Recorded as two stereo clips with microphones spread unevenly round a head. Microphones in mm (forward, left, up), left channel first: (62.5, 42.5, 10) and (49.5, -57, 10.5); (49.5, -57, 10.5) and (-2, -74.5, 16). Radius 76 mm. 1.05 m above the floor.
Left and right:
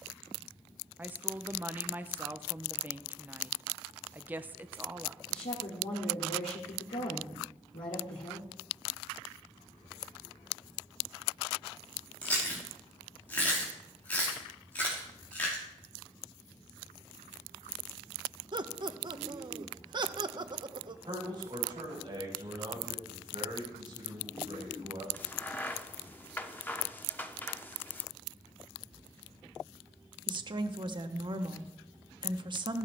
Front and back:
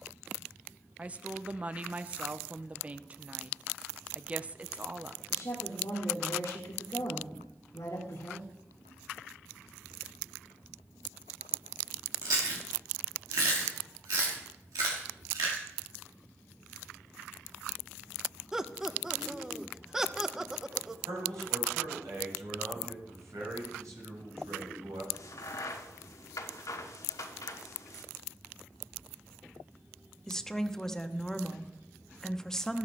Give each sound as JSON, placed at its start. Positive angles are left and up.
{"t": 1.0, "sound": "a woman speaking", "azimuth_deg": -130, "distance_m": 0.6}
{"t": 5.3, "sound": "a woman speaking", "azimuth_deg": 65, "distance_m": 2.5}
{"t": 12.2, "sound": "chewing", "azimuth_deg": 160, "distance_m": 2.5}
{"t": 18.5, "sound": "laughter", "azimuth_deg": -75, "distance_m": 1.0}
{"t": 21.1, "sound": "a man speaking", "azimuth_deg": -160, "distance_m": 6.0}
{"t": 25.1, "sound": "a crack", "azimuth_deg": 15, "distance_m": 1.2}
{"t": 30.3, "sound": "a woman speaking", "azimuth_deg": -60, "distance_m": 1.3}